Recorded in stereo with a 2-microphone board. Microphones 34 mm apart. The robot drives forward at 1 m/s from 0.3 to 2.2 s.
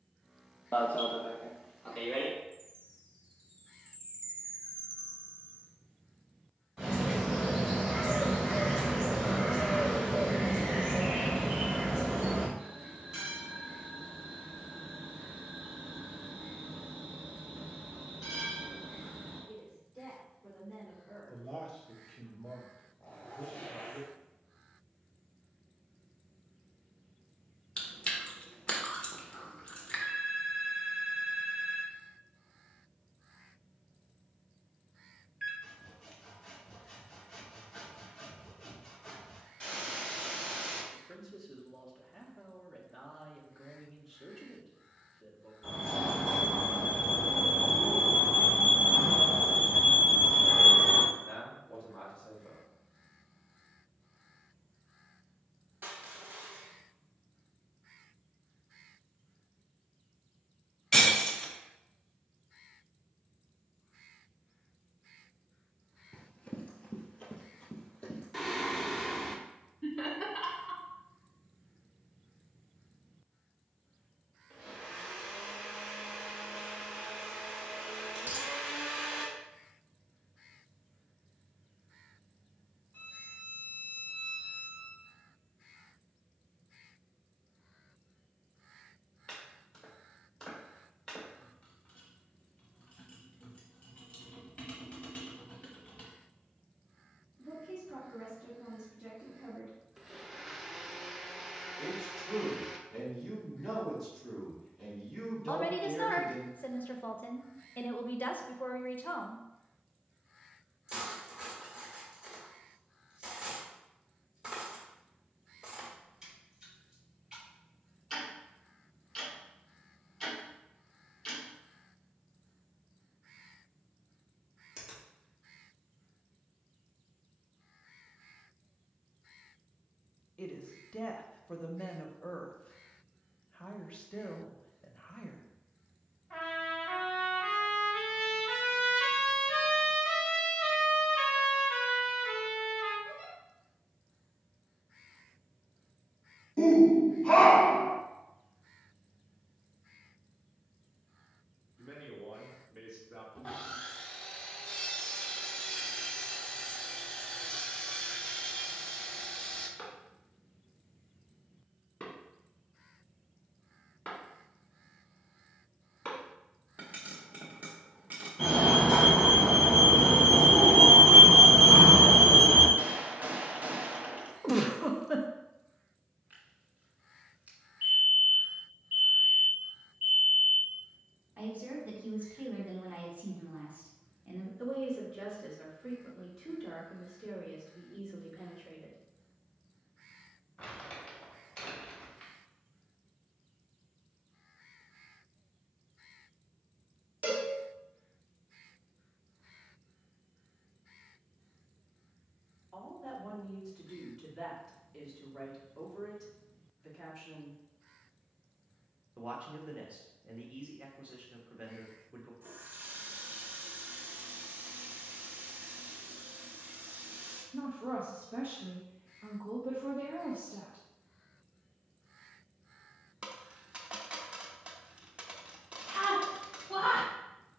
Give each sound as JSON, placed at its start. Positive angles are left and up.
{"t": 0.7, "sound": "an alarm", "side_deg": 60, "distance_m": 0.7}
{"t": 2.5, "sound": "a chime", "side_deg": 15, "distance_m": 1.3}
{"t": 6.8, "sound": "a bird", "side_deg": -15, "distance_m": 2.5}
{"t": 12.6, "sound": "a bell", "side_deg": -20, "distance_m": 1.8}
{"t": 19.5, "sound": "a woman speaking", "side_deg": 10, "distance_m": 2.5}
{"t": 21.3, "sound": "a man speaking", "side_deg": 5, "distance_m": 1.3}
{"t": 23.0, "sound": "a zipper", "side_deg": 40, "distance_m": 0.9}
{"t": 27.8, "sound": "chewing", "side_deg": 30, "distance_m": 0.9}
{"t": 30.0, "sound": "a phone ringing", "side_deg": -25, "distance_m": 1.1}
{"t": 35.6, "sound": "sawing", "side_deg": 10, "distance_m": 1.2}
{"t": 39.6, "sound": "a hiss", "side_deg": 25, "distance_m": 1.9}
{"t": 40.9, "sound": "a man speaking", "side_deg": -5, "distance_m": 1.3}
{"t": 45.6, "sound": "a fire alarm", "side_deg": 0, "distance_m": 2.5}
{"t": 51.1, "sound": "a man speaking", "side_deg": 15, "distance_m": 1.8}
{"t": 55.8, "sound": "crushing", "side_deg": -65, "distance_m": 1.1}
{"t": 60.9, "sound": "breaking glass", "side_deg": 15, "distance_m": 0.5}
{"t": 66.1, "sound": "running footsteps", "side_deg": 35, "distance_m": 1.1}
{"t": 68.3, "sound": "singing", "side_deg": 5, "distance_m": 0.7}
{"t": 69.8, "sound": "laughter", "side_deg": 15, "distance_m": 0.8}
{"t": 74.5, "sound": "a blender", "side_deg": -15, "distance_m": 1.7}
{"t": 78.3, "sound": "a dropped coin", "side_deg": -70, "distance_m": 0.7}
{"t": 82.9, "sound": "a violin", "side_deg": 60, "distance_m": 0.7}
{"t": 89.3, "sound": "chopping", "side_deg": 20, "distance_m": 1.7}
{"t": 91.4, "sound": "a rattle", "side_deg": 35, "distance_m": 1.3}
{"t": 97.4, "sound": "a woman speaking", "side_deg": -10, "distance_m": 1.8}
{"t": 100.0, "sound": "a blender", "side_deg": -5, "distance_m": 0.6}
{"t": 101.8, "sound": "a man speaking", "side_deg": 0, "distance_m": 1.8}
{"t": 105.5, "sound": "a woman speaking", "side_deg": 60, "distance_m": 0.6}
{"t": 110.9, "sound": "cutlery clinking", "side_deg": -25, "distance_m": 1.7}
{"t": 116.0, "sound": "a splash", "side_deg": -15, "distance_m": 1.8}
{"t": 118.1, "sound": "ticking", "side_deg": 10, "distance_m": 1.7}
{"t": 124.8, "sound": "a finger snap", "side_deg": -20, "distance_m": 1.6}
{"t": 130.4, "sound": "a woman speaking", "side_deg": 40, "distance_m": 0.7}
{"t": 136.3, "sound": "a trumpet", "side_deg": 20, "distance_m": 2.0}
{"t": 143.1, "sound": "a giggle", "side_deg": -50, "distance_m": 1.7}
{"t": 146.6, "sound": "a shout", "side_deg": 30, "distance_m": 0.5}
{"t": 151.8, "sound": "a man speaking", "side_deg": -20, "distance_m": 1.8}
{"t": 153.3, "sound": "sawing", "side_deg": 30, "distance_m": 0.6}
{"t": 159.8, "sound": "a clap", "side_deg": 35, "distance_m": 1.7}
{"t": 166.8, "sound": "a pop", "side_deg": -60, "distance_m": 1.0}
{"t": 168.4, "sound": "a fire alarm", "side_deg": 10, "distance_m": 2.5}
{"t": 172.8, "sound": "a gunshot", "side_deg": -55, "distance_m": 0.6}
{"t": 174.4, "sound": "a giggle", "side_deg": -5, "distance_m": 0.5}
{"t": 176.3, "sound": "tearing paper", "side_deg": -45, "distance_m": 1.6}
{"t": 177.8, "sound": "a fire alarm", "side_deg": -40, "distance_m": 2.0}
{"t": 181.4, "sound": "a woman speaking", "side_deg": -50, "distance_m": 1.3}
{"t": 184.6, "sound": "a woman speaking", "side_deg": 0, "distance_m": 2.0}
{"t": 190.6, "sound": "crumpling", "side_deg": 25, "distance_m": 1.7}
{"t": 197.2, "sound": "a cowbell", "side_deg": -60, "distance_m": 1.2}
{"t": 202.7, "sound": "a woman speaking", "side_deg": -5, "distance_m": 2.0}
{"t": 209.2, "sound": "a man speaking", "side_deg": -35, "distance_m": 1.0}
{"t": 212.4, "sound": "a running tap", "side_deg": -70, "distance_m": 0.8}
{"t": 217.5, "sound": "a woman speaking", "side_deg": -55, "distance_m": 0.8}
{"t": 223.2, "sound": "a dropped coin", "side_deg": -35, "distance_m": 0.6}
{"t": 225.9, "sound": "a scream", "side_deg": -5, "distance_m": 2.0}